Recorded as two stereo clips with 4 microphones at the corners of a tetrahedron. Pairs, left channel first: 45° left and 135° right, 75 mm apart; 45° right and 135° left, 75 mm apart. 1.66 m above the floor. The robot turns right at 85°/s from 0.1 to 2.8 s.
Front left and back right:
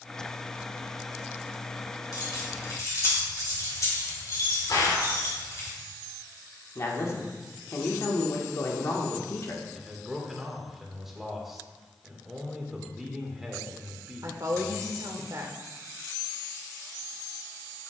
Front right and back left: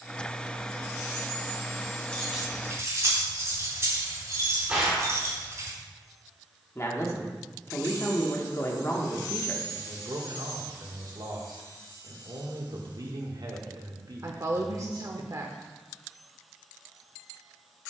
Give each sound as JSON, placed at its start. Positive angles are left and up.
{"t": 2.1, "sound": "keys jangling", "azimuth_deg": 30, "distance_m": 3.0}
{"t": 4.7, "sound": "a gunshot", "azimuth_deg": 60, "distance_m": 2.5}
{"t": 6.8, "sound": "a woman speaking", "azimuth_deg": 0, "distance_m": 1.2}
{"t": 9.8, "sound": "a man speaking", "azimuth_deg": 140, "distance_m": 1.5}
{"t": 14.2, "sound": "a woman speaking", "azimuth_deg": 180, "distance_m": 0.7}